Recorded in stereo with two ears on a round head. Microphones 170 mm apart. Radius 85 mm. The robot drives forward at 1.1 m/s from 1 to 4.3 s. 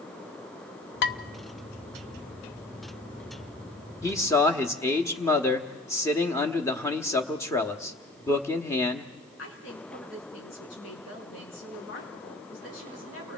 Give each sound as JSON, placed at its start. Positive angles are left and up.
{"t": 1.0, "sound": "dishes clattering", "side_deg": 65, "distance_m": 0.7}
{"t": 4.0, "sound": "a man speaking", "side_deg": 15, "distance_m": 1.1}
{"t": 9.4, "sound": "a woman speaking", "side_deg": 80, "distance_m": 6.0}